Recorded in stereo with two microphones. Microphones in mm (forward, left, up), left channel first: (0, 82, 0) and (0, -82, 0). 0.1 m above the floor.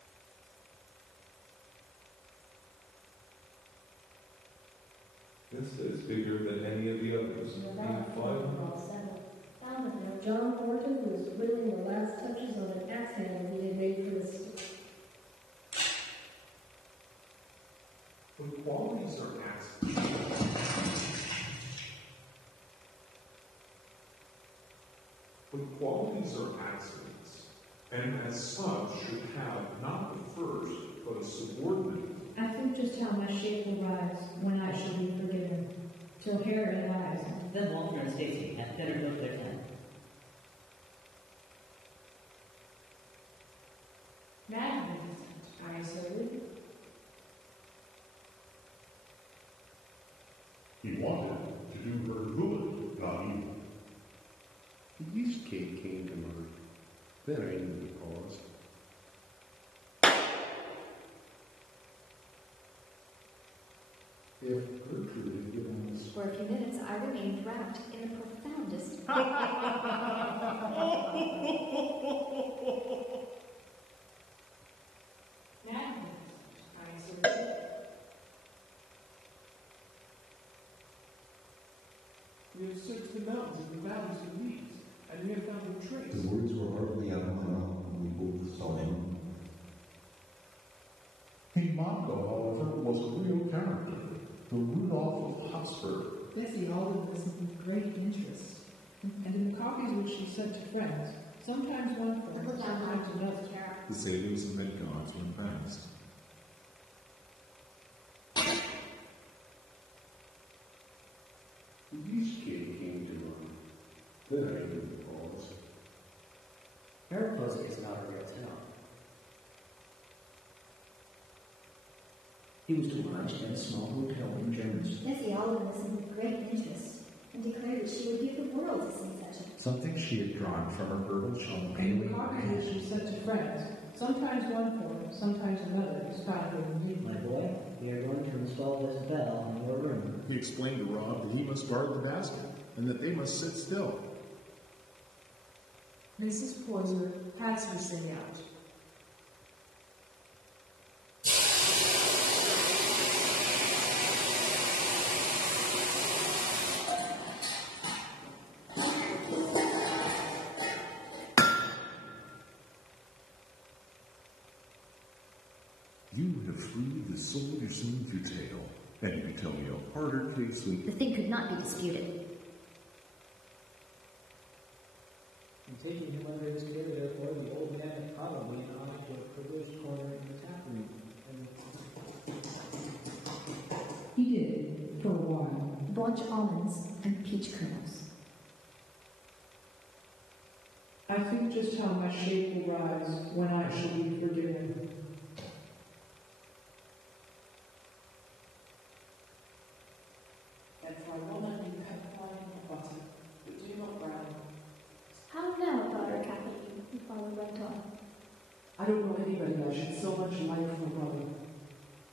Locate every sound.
5.5 s a man speaking: 65° left (ahead or behind), 6 m
7.5 s a woman speaking: 40° left (ahead or behind), 6 m
10.2 s a woman speaking: 60° right (ahead or behind), 3.5 m
14.6 s a camera shutter: 35° left (ahead or behind), 4 m
18.4 s a man speaking: 75° left (ahead or behind), 6 m
19.8 s crumpling: 30° left (ahead or behind), 3 m
25.5 s a man speaking: 20° left (ahead or behind), 5 m
32.4 s a woman speaking: 65° left (ahead or behind), 3.5 m
37.5 s a man speaking: 55° left (ahead or behind), 3.5 m
44.5 s a woman speaking: 75° left (ahead or behind), 5.5 m
50.8 s a man speaking: 70° left (ahead or behind), 4 m
55.0 s a man speaking: 5° right (ahead or behind), 2.0 m
60.0 s a clap: 5° left (ahead or behind), 1.4 m
64.4 s a man speaking: 65° left (ahead or behind), 4 m
66.2 s a woman speaking: 5° left (ahead or behind), 3 m
69.1 s laughter: 5° left (ahead or behind), 1.2 m
75.6 s a woman speaking: 40° left (ahead or behind), 7 m
77.2 s a cowbell: 10° left (ahead or behind), 1.0 m
82.5 s a man speaking: 35° right (ahead or behind), 4.5 m
86.1 s a man speaking: 40° right (ahead or behind), 5 m
91.5 s a man speaking: 20° left (ahead or behind), 3.5 m
96.3 s a woman speaking: 35° left (ahead or behind), 1.6 m
99.2 s a woman speaking: 60° left (ahead or behind), 2.5 m
102.3 s a woman speaking: 40° right (ahead or behind), 4 m
103.9 s a man speaking: 25° left (ahead or behind), 1.8 m
108.4 s writing: 30° left (ahead or behind), 1.3 m
111.9 s a man speaking: 50° left (ahead or behind), 6 m
117.1 s a man speaking: 20° left (ahead or behind), 2.5 m
122.7 s a man speaking: 10° left (ahead or behind), 2.5 m
125.0 s a woman speaking: 30° right (ahead or behind), 4 m
129.6 s a man speaking: 15° left (ahead or behind), 2 m
131.8 s a woman speaking: 25° left (ahead or behind), 3.5 m
137.0 s a man speaking: 40° right (ahead or behind), 1.9 m
140.3 s a man speaking: 30° left (ahead or behind), 1.2 m
146.2 s a woman speaking: 20° right (ahead or behind), 2 m
151.2 s a hiss: 60° right (ahead or behind), 3.5 m
156.9 s dishes clattering: 30° left (ahead or behind), 1.5 m
161.4 s hammering: 20° left (ahead or behind), 0.9 m
166.1 s a man speaking: 20° left (ahead or behind), 1.3 m
170.9 s a woman speaking: 10° right (ahead or behind), 1.3 m
175.7 s a man speaking: 20° right (ahead or behind), 2.5 m
181.6 s typing on a keyboard: 65° left (ahead or behind), 3.5 m
184.2 s a woman speaking: 40° left (ahead or behind), 1.8 m
185.9 s a woman speaking: centre (ahead or behind), 3 m
191.1 s a woman speaking: 65° left (ahead or behind), 4.5 m
195.4 s tapping: centre (ahead or behind), 3.5 m
200.8 s a woman speaking: 35° left (ahead or behind), 6 m
205.3 s a woman speaking: centre (ahead or behind), 3.5 m
208.8 s a woman speaking: 10° left (ahead or behind), 3.5 m